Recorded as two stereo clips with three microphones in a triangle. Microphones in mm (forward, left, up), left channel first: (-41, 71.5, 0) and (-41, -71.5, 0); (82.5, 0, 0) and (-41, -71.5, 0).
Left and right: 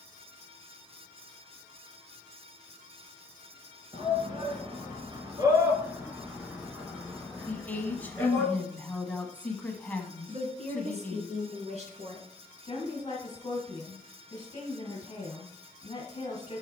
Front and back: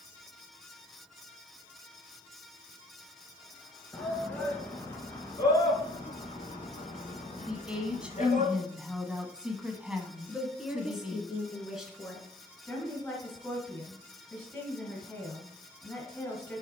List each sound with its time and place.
3.9 s a shout: 50° right, 2.5 m; by 8.5 s 10° left, 2.5 m
7.5 s a woman speaking: 145° left, 1.0 m
10.3 s a woman speaking: 65° right, 2 m
12.7 s a woman speaking: 110° left, 1.7 m